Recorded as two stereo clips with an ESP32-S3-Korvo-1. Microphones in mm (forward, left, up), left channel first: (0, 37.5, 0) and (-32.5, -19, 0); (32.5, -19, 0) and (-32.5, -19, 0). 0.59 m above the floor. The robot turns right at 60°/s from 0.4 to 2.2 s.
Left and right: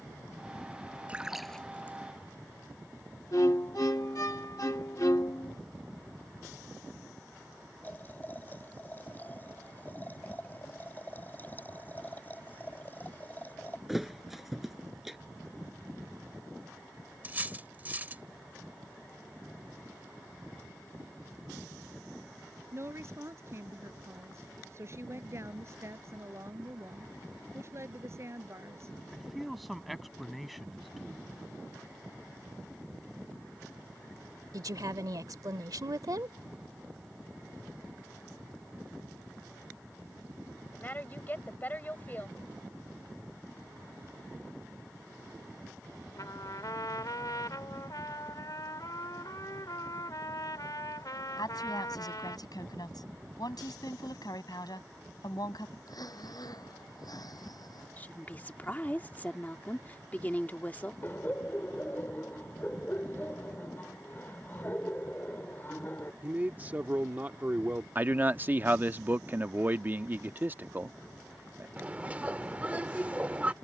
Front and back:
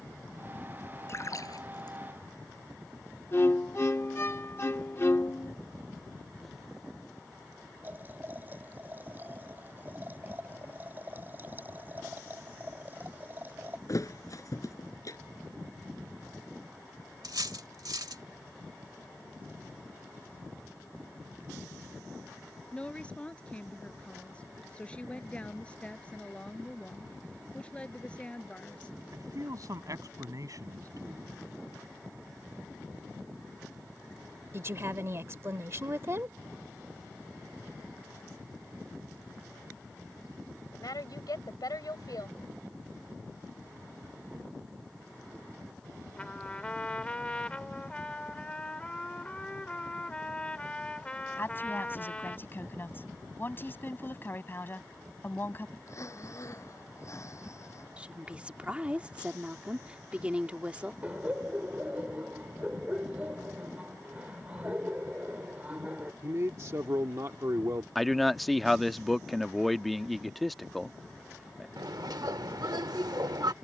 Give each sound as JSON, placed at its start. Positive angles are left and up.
{"t": 1.1, "sound": "a splash", "azimuth_deg": -50}
{"t": 3.3, "sound": "a violin", "azimuth_deg": 45}
{"t": 7.8, "sound": "boiling", "azimuth_deg": 120}
{"t": 13.9, "sound": "a thud", "azimuth_deg": -35}
{"t": 17.2, "sound": "cutlery clinking", "azimuth_deg": 175}
{"t": 22.7, "sound": "a woman speaking", "azimuth_deg": -70}
{"t": 29.1, "sound": "a man speaking", "azimuth_deg": 150}
{"t": 34.5, "sound": "a woman speaking", "azimuth_deg": -135}
{"t": 40.7, "sound": "a woman speaking", "azimuth_deg": 0}
{"t": 46.2, "sound": "a trumpet", "azimuth_deg": 70}
{"t": 51.4, "sound": "a woman speaking", "azimuth_deg": 55}
{"t": 55.9, "sound": "breathing", "azimuth_deg": 45}
{"t": 58.0, "sound": "a woman speaking", "azimuth_deg": 115}
{"t": 61.0, "sound": "laughter", "azimuth_deg": 115}
{"t": 66.2, "sound": "a man speaking", "azimuth_deg": -170}
{"t": 68.0, "sound": "a man speaking", "azimuth_deg": -90}
{"t": 71.8, "sound": "a bird", "azimuth_deg": 170}